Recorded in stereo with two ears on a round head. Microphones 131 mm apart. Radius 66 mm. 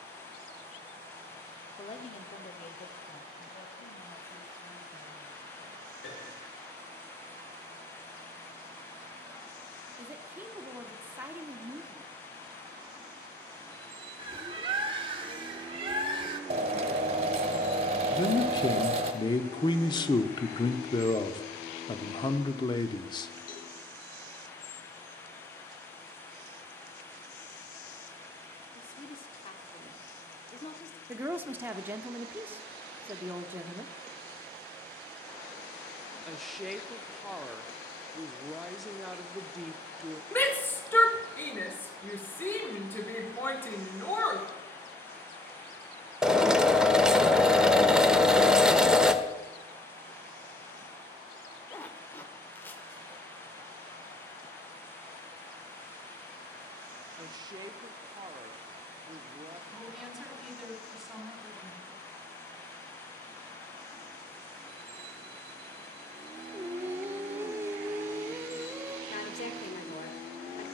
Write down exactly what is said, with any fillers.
Collating in front of your headphones. Is it capable of exciting a movement? Then the king bade Queen Iseult to drink thereof, and an hundred ladies. The sweetest captain is not just... The girls must have a gentleman apiece, said the old gentleman. A shape of horror was rising out of the deep to... Mister Penis, you seem to be pointing north. A shape of horror was what? No answer either for someone or woman.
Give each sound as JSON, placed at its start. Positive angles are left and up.
{"t": 1.8, "sound": "a woman speaking", "side_deg": 35, "distance_m": 0.8}
{"t": 6.0, "sound": "a piano", "side_deg": 80, "distance_m": 6.5}
{"t": 10.0, "sound": "a woman speaking", "side_deg": -15, "distance_m": 1.2}
{"t": 14.2, "sound": "a bird", "side_deg": -35, "distance_m": 1.3}
{"t": 16.5, "sound": "a drill", "side_deg": -45, "distance_m": 1.4}
{"t": 18.1, "sound": "a man speaking", "side_deg": 30, "distance_m": 0.9}
{"t": 23.5, "sound": "a cowbell", "side_deg": 70, "distance_m": 5.5}
{"t": 28.8, "sound": "a woman speaking", "side_deg": 40, "distance_m": 1.3}
{"t": 31.1, "sound": "a woman speaking", "side_deg": -15, "distance_m": 0.8}
{"t": 36.2, "sound": "a woman speaking", "side_deg": 0, "distance_m": 0.7}
{"t": 40.3, "sound": "a shout", "side_deg": 15, "distance_m": 1.9}
{"t": 46.2, "sound": "a drill", "side_deg": -5, "distance_m": 1.1}
{"t": 51.7, "sound": "a zipper", "side_deg": 15, "distance_m": 0.8}
{"t": 57.1, "sound": "a woman speaking", "side_deg": -30, "distance_m": 0.9}
{"t": 59.7, "sound": "a woman speaking", "side_deg": 0, "distance_m": 3.5}
{"t": 66.5, "sound": "singing", "side_deg": -15, "distance_m": 0.7}
{"t": 69.1, "sound": "a woman speaking", "side_deg": 50, "distance_m": 1.7}